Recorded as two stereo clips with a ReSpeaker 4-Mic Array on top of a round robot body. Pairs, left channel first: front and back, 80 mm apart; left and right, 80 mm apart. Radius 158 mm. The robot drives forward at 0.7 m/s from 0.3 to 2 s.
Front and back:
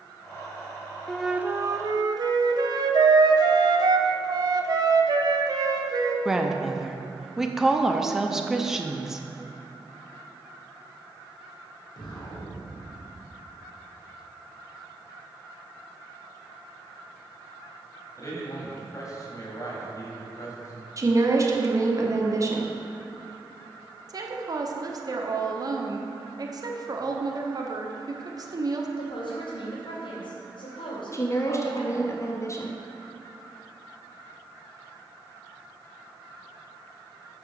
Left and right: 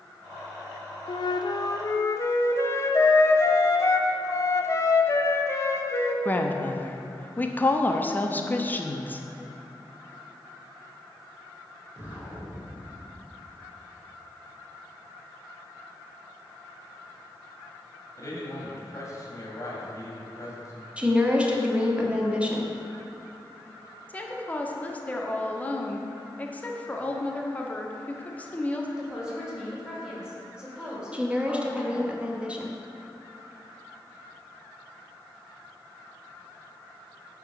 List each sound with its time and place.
1.1 s a flute: 80° left, 0.5 m; by 6.2 s 145° left, 0.8 m
6.2 s a woman speaking: 105° left, 0.8 m
12.0 s an explosion: 20° right, 2.5 m
18.2 s a man speaking: 40° left, 1.9 m
21.0 s a woman speaking: 160° right, 1.2 m
24.1 s a woman speaking: 160° left, 1.2 m
29.0 s a woman speaking: 10° right, 2.5 m
31.1 s a woman speaking: 20° right, 0.9 m